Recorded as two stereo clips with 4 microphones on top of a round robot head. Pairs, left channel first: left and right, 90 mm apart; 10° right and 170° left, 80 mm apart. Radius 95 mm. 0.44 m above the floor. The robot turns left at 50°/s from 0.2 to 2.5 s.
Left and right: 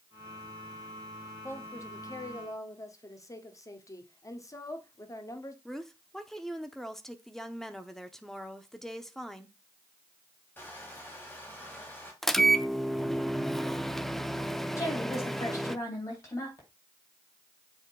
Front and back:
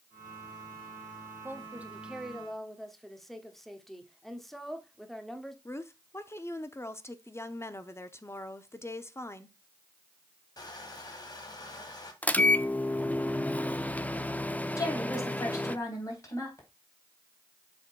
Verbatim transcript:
Both were to be carried along with us for the sake of safety, and so, with our numbers... Ruth, why can't you and the girls take the young men over there tomorrow if the day is fine? Jerry was the first to run and lift him up.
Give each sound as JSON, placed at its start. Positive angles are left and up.
{"t": 1.4, "sound": "a woman speaking", "azimuth_deg": 125, "distance_m": 1.3}
{"t": 5.7, "sound": "a woman speaking", "azimuth_deg": 10, "distance_m": 0.9}
{"t": 10.6, "sound": "crushing", "azimuth_deg": 20, "distance_m": 2.5}
{"t": 12.2, "sound": "a microwave", "azimuth_deg": 10, "distance_m": 0.7}
{"t": 14.8, "sound": "a woman speaking", "azimuth_deg": 35, "distance_m": 4.0}